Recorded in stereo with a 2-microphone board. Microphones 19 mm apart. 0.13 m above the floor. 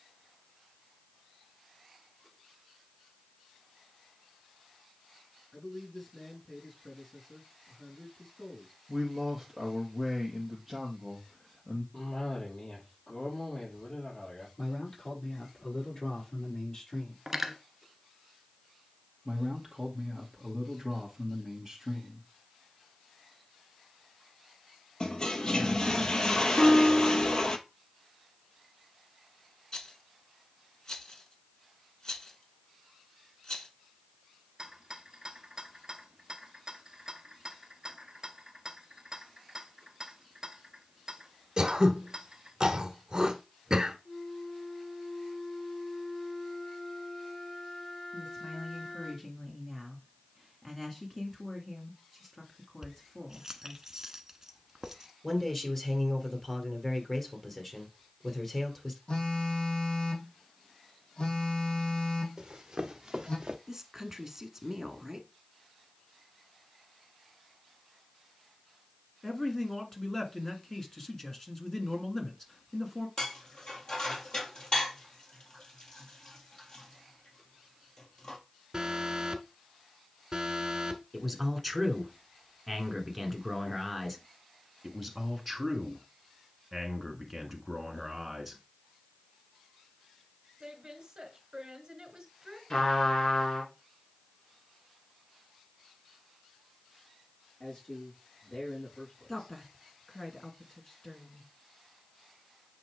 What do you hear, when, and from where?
5.5 s a man speaking: 15° left (ahead or behind), 5 m
8.9 s a man speaking: 15° left (ahead or behind), 2.5 m
11.9 s a cough: 40° left (ahead or behind), 4 m
14.6 s a man speaking: 35° left (ahead or behind), 5 m
17.3 s cutlery clinking: 10° right (ahead or behind), 1.0 m
19.2 s a man speaking: centre (ahead or behind), 2.5 m
25.0 s a toilet flushing: 40° left (ahead or behind), 1.1 m
26.6 s a guitar: 55° left (ahead or behind), 4 m
29.7 s a rattle: 35° left (ahead or behind), 0.9 m
34.6 s a rattle: 25° right (ahead or behind), 0.9 m
41.6 s throat clearing: 30° right (ahead or behind), 1.1 m
44.0 s a flute: 30° left (ahead or behind), 1.9 m
48.1 s a woman speaking: 15° left (ahead or behind), 1.6 m
52.8 s keys jangling: 15° right (ahead or behind), 0.9 m
55.2 s a man speaking: 20° left (ahead or behind), 2.5 m
59.1 s a phone buzzing: 50° left (ahead or behind), 2 m
62.4 s running footsteps: 25° right (ahead or behind), 1.9 m
63.7 s a woman speaking: 15° right (ahead or behind), 1.1 m
69.2 s a man speaking: 20° left (ahead or behind), 1.6 m
73.2 s dishes clattering: 40° left (ahead or behind), 2.5 m
78.7 s an alarm: 35° right (ahead or behind), 1.0 m
81.1 s a man speaking: 5° left (ahead or behind), 1.6 m
84.8 s a man speaking: centre (ahead or behind), 1.6 m
90.6 s a woman speaking: 25° right (ahead or behind), 2 m
92.7 s a trumpet: 40° left (ahead or behind), 1.9 m
97.6 s a man speaking: 55° left (ahead or behind), 5.5 m
99.3 s a woman speaking: 25° left (ahead or behind), 1.8 m